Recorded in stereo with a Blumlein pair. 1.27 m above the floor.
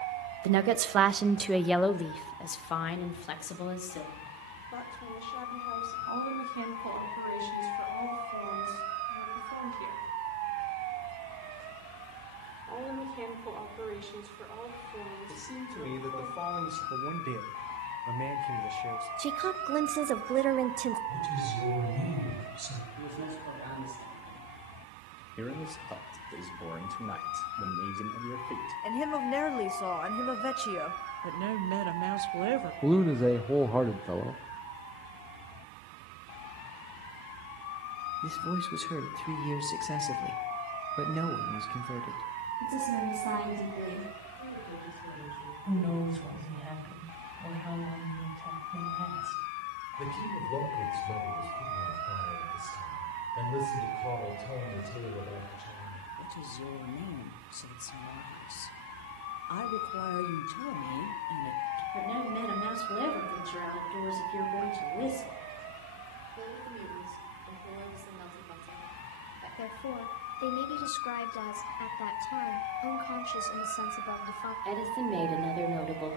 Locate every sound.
0.4 s a woman speaking: 55° right, 1.0 m; by 4.1 s 45° left, 2.5 m
4.7 s a woman speaking: 50° left, 3 m
6.1 s a woman speaking: 65° right, 2.5 m
12.7 s a woman speaking: 15° right, 5 m
15.3 s a man speaking: 20° left, 3.5 m
16.9 s a man speaking: 40° right, 1.2 m
19.2 s a woman speaking: 35° right, 0.9 m
21.1 s a woman speaking: 40° right, 7.5 m
23.0 s a man speaking: 70° right, 3 m
25.4 s a man speaking: 5° right, 1.7 m
28.8 s a woman speaking: 20° left, 0.7 m
31.2 s a woman speaking: 50° right, 0.7 m
32.8 s a man speaking: straight ahead, 0.5 m
38.2 s a man speaking: 10° right, 1.2 m
42.6 s a woman speaking: 60° right, 3 m
44.3 s a woman speaking: 70° left, 8 m
45.7 s a woman speaking: 5° right, 5 m
50.0 s a man speaking: 35° left, 5 m
56.2 s a woman speaking: 60° left, 0.9 m
61.9 s a woman speaking: 40° left, 2.5 m
66.4 s a woman speaking: 45° right, 4.5 m
69.6 s a woman speaking: 60° left, 1.1 m
74.7 s a woman speaking: 10° right, 3 m